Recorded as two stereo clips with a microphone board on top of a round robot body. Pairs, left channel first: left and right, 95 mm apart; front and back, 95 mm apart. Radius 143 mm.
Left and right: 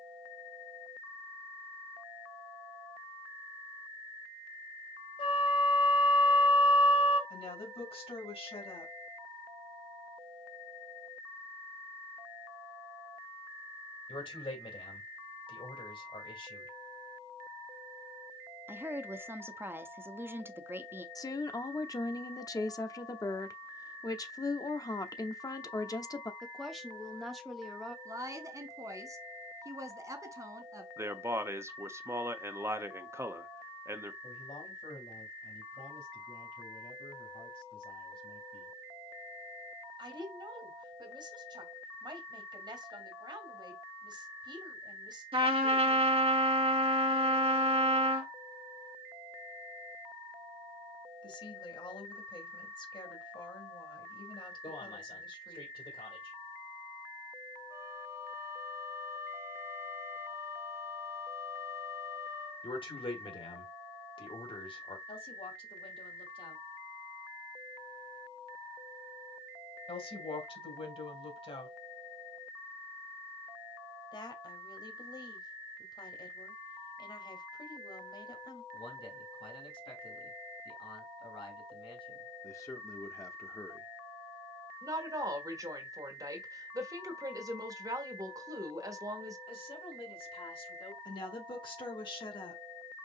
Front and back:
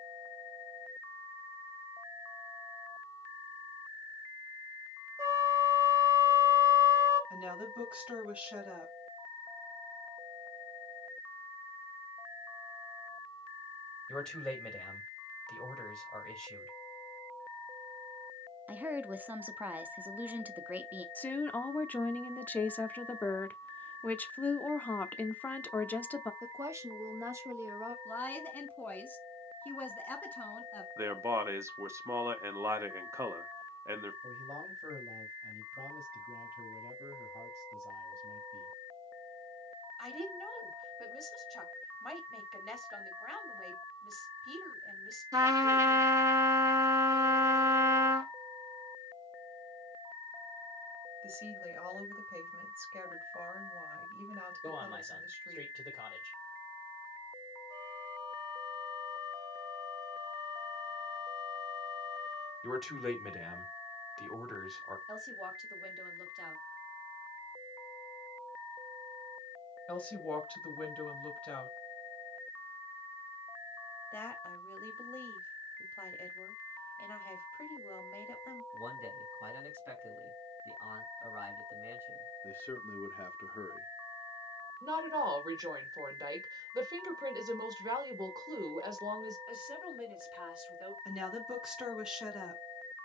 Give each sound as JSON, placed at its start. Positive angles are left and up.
{"t": 5.2, "sound": "a flute", "azimuth_deg": 120, "distance_m": 1.2}
{"t": 7.3, "sound": "a woman speaking", "azimuth_deg": 105, "distance_m": 3.0}
{"t": 14.1, "sound": "a man speaking", "azimuth_deg": 85, "distance_m": 3.5}
{"t": 18.7, "sound": "a woman speaking", "azimuth_deg": -125, "distance_m": 0.9}
{"t": 21.1, "sound": "a woman speaking", "azimuth_deg": 65, "distance_m": 1.0}
{"t": 26.4, "sound": "a woman speaking", "azimuth_deg": 180, "distance_m": 1.0}
{"t": 28.1, "sound": "a woman speaking", "azimuth_deg": -60, "distance_m": 1.5}
{"t": 31.0, "sound": "a man speaking", "azimuth_deg": -135, "distance_m": 1.0}
{"t": 34.2, "sound": "a man speaking", "azimuth_deg": 115, "distance_m": 3.0}
{"t": 40.0, "sound": "a woman speaking", "azimuth_deg": -85, "distance_m": 1.8}
{"t": 45.3, "sound": "a trumpet", "azimuth_deg": -120, "distance_m": 0.8}
{"t": 51.2, "sound": "a woman speaking", "azimuth_deg": 120, "distance_m": 2.5}
{"t": 54.6, "sound": "a man speaking", "azimuth_deg": 85, "distance_m": 3.0}
{"t": 57.7, "sound": "a flute", "azimuth_deg": -145, "distance_m": 1.3}
{"t": 62.6, "sound": "a man speaking", "azimuth_deg": 90, "distance_m": 2.0}
{"t": 65.1, "sound": "a woman speaking", "azimuth_deg": 95, "distance_m": 3.0}
{"t": 69.9, "sound": "a woman speaking", "azimuth_deg": 75, "distance_m": 2.5}
{"t": 74.1, "sound": "a woman speaking", "azimuth_deg": 65, "distance_m": 1.7}
{"t": 78.7, "sound": "a man speaking", "azimuth_deg": 115, "distance_m": 3.0}
{"t": 82.4, "sound": "a man speaking", "azimuth_deg": 55, "distance_m": 0.9}
{"t": 84.8, "sound": "a woman speaking", "azimuth_deg": -140, "distance_m": 1.6}
{"t": 89.5, "sound": "a woman speaking", "azimuth_deg": 100, "distance_m": 3.0}
{"t": 91.0, "sound": "a woman speaking", "azimuth_deg": 100, "distance_m": 2.5}